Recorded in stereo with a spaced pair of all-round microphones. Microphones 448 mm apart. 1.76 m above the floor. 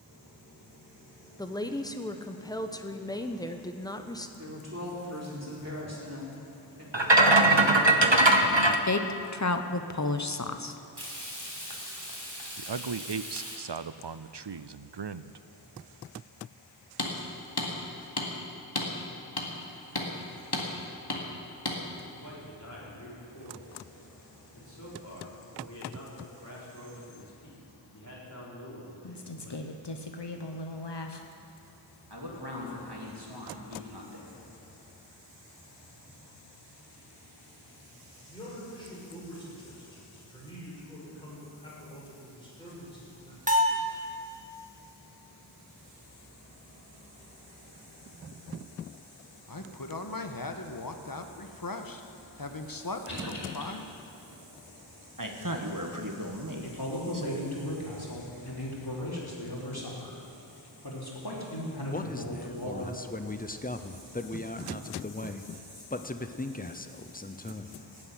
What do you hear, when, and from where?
1.4 s a woman speaking: 10° left (ahead or behind), 0.8 m
4.4 s a woman speaking: 35° right (ahead or behind), 4 m
6.9 s a rattle: 75° right (ahead or behind), 1.1 m
8.9 s a woman speaking: 40° left (ahead or behind), 0.9 m
11.0 s frying: 60° right (ahead or behind), 2.5 m
12.6 s a man speaking: 65° right (ahead or behind), 0.5 m
17.0 s hammering: 60° left (ahead or behind), 1.9 m
22.0 s a man speaking: 40° left (ahead or behind), 4.5 m
29.0 s a woman speaking: 65° left (ahead or behind), 0.9 m
32.1 s a man speaking: 60° right (ahead or behind), 3 m
38.3 s a man speaking: 10° left (ahead or behind), 6 m
43.5 s a bell: 15° right (ahead or behind), 1.4 m
49.5 s a man speaking: 50° left (ahead or behind), 1.1 m
53.1 s a cough: 15° left (ahead or behind), 6.5 m
55.2 s a man speaking: 45° right (ahead or behind), 1.5 m
56.6 s a man speaking: 55° left (ahead or behind), 3.5 m
61.9 s a man speaking: 20° left (ahead or behind), 0.8 m